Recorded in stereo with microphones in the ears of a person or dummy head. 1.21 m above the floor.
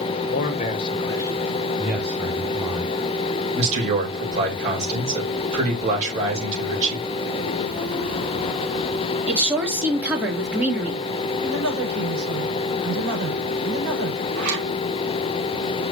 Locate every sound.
0.3 s a man speaking: 50° left (ahead or behind), 1.4 m; by 1.5 s 10° left (ahead or behind), 2.5 m
1.8 s a man speaking: 15° right (ahead or behind), 3 m
3.5 s a man speaking: 40° right (ahead or behind), 4.5 m
9.3 s a woman speaking: 10° right (ahead or behind), 3 m
11.4 s a woman speaking: 80° right, 5.5 m
14.3 s a zipper: 70° right (ahead or behind), 5 m